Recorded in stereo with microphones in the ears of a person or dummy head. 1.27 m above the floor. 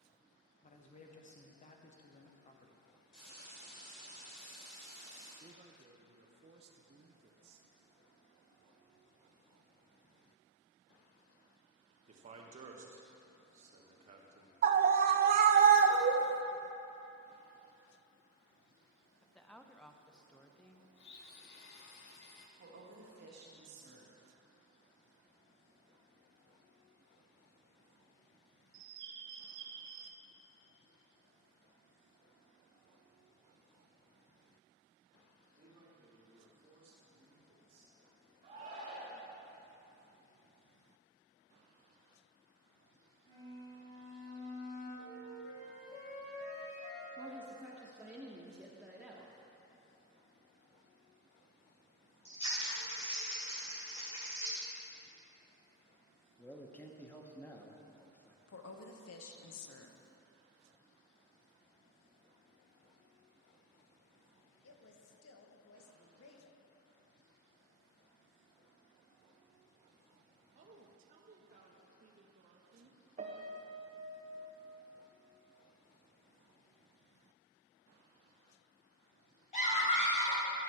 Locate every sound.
0.6 s a man speaking: 40° left (ahead or behind), 0.8 m
3.1 s a hiss: 60° left (ahead or behind), 3.5 m
5.4 s a man speaking: 30° right (ahead or behind), 0.6 m
12.1 s a man speaking: 40° right (ahead or behind), 0.9 m
14.6 s a scream: 50° right (ahead or behind), 0.6 m
19.2 s a woman speaking: 5° left (ahead or behind), 0.5 m
20.9 s a blender: 60° left (ahead or behind), 1.1 m
22.6 s a woman speaking: 60° right (ahead or behind), 2 m
28.7 s a bird: 65° right (ahead or behind), 0.6 m
35.6 s a man speaking: 45° right (ahead or behind), 2.5 m
38.4 s a shout: 40° right (ahead or behind), 2.5 m
43.2 s a flute: 25° left (ahead or behind), 3 m
45.0 s a flute: 55° left (ahead or behind), 3 m
47.2 s a woman speaking: 5° right (ahead or behind), 0.9 m
52.2 s scissors: 30° left (ahead or behind), 2.5 m
56.4 s a man speaking: 10° left (ahead or behind), 0.8 m
58.5 s a woman speaking: 75° left (ahead or behind), 0.9 m
64.6 s a woman speaking: 80° left, 1.1 m
70.5 s a woman speaking: 40° right (ahead or behind), 0.7 m
73.2 s a piano: 35° right (ahead or behind), 0.8 m
79.5 s a scream: 40° left (ahead or behind), 2 m